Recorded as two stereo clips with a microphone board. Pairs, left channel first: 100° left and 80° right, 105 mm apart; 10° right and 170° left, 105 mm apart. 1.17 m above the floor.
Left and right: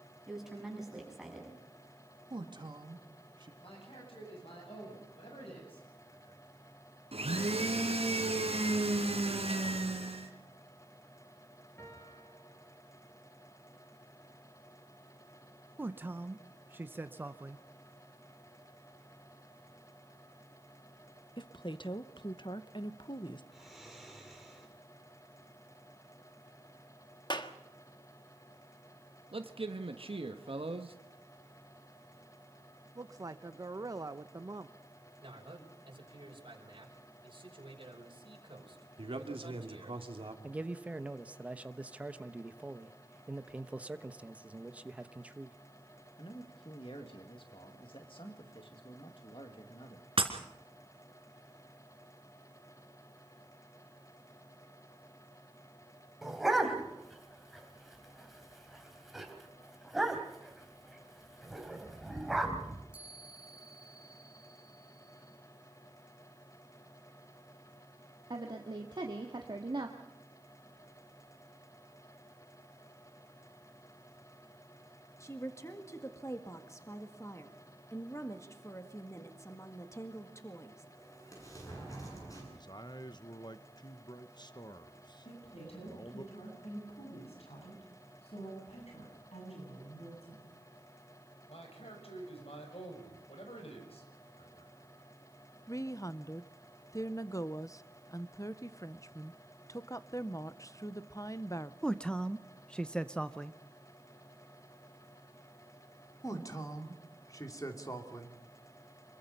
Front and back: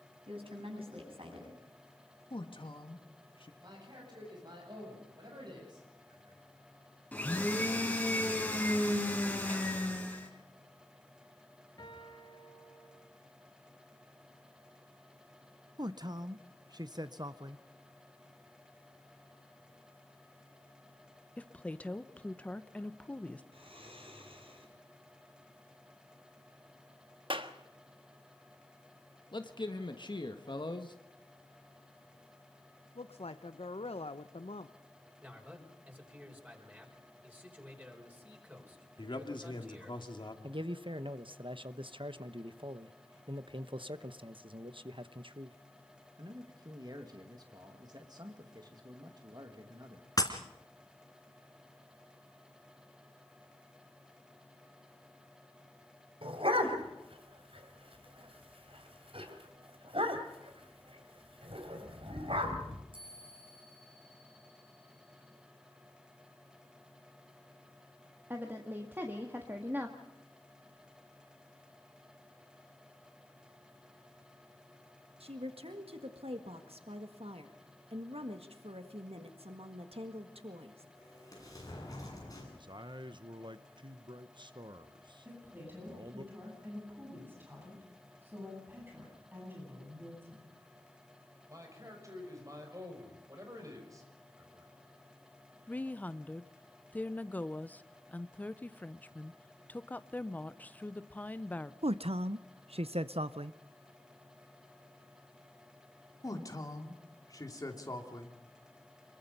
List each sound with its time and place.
0.3 s a woman speaking: 165° right, 7.5 m
2.3 s a man speaking: 40° right, 2.5 m
3.6 s a man speaking: 125° left, 8.5 m
7.1 s a blender: 85° right, 3 m
11.8 s a piano: 40° left, 5 m
15.8 s a man speaking: 145° right, 0.8 m
21.4 s a woman speaking: 65° left, 1.0 m
23.5 s snoring: 170° right, 4.5 m
27.3 s a clap: 140° left, 1.3 m
29.3 s a man speaking: 50° right, 1.3 m
33.0 s a woman speaking: 25° right, 0.7 m
35.2 s a man speaking: 115° right, 5.5 m
39.0 s a man speaking: 50° right, 2.5 m
40.4 s a man speaking: 155° right, 1.0 m
46.2 s a man speaking: 125° left, 2 m
50.2 s breaking glass: 60° right, 2.5 m
56.2 s a dog barking: 170° right, 2.5 m
62.9 s a chime: 155° right, 6.5 m
68.3 s a woman speaking: 120° right, 1.6 m
75.2 s a woman speaking: 160° left, 1.7 m
81.0 s an explosion: 45° left, 8.5 m
82.5 s a man speaking: 140° left, 1.0 m
85.2 s a woman speaking: 100° left, 9.5 m
91.5 s a man speaking: 115° left, 5.5 m
95.7 s a woman speaking: 60° left, 0.7 m
101.8 s a man speaking: straight behind, 0.5 m
106.2 s a man speaking: 45° left, 2.5 m